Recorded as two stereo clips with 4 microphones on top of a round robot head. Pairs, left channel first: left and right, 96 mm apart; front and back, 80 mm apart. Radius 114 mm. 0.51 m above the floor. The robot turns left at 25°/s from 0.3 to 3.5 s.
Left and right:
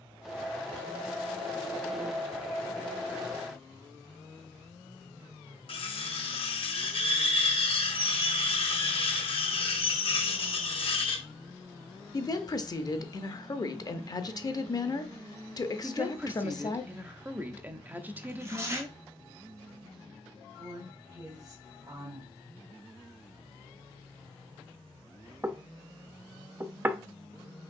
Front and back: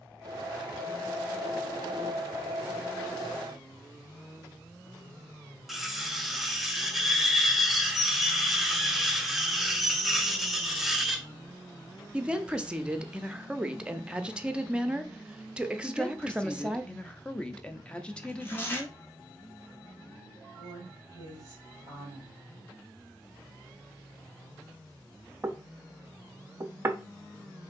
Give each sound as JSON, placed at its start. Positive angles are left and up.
{"t": 5.7, "sound": "cutlery clinking", "azimuth_deg": 90, "distance_m": 0.9}
{"t": 12.1, "sound": "a woman speaking", "azimuth_deg": 105, "distance_m": 0.8}
{"t": 15.8, "sound": "a woman speaking", "azimuth_deg": -55, "distance_m": 0.7}
{"t": 18.2, "sound": "tearing paper", "azimuth_deg": -45, "distance_m": 1.2}
{"t": 20.6, "sound": "a woman speaking", "azimuth_deg": -55, "distance_m": 3.0}
{"t": 25.4, "sound": "knocking", "azimuth_deg": -140, "distance_m": 0.5}